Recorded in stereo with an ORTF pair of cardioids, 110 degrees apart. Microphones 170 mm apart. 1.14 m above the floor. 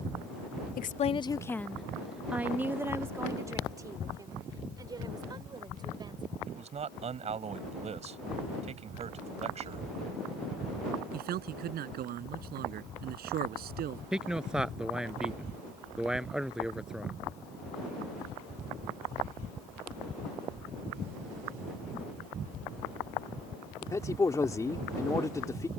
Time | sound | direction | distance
0.8 | a woman speaking | 60° left | ?
6.5 | a man speaking | 40° right | ?
11.1 | a man speaking | 65° right | ?
14.1 | a man speaking | 5° right | ?
23.8 | a man speaking | 20° left | ?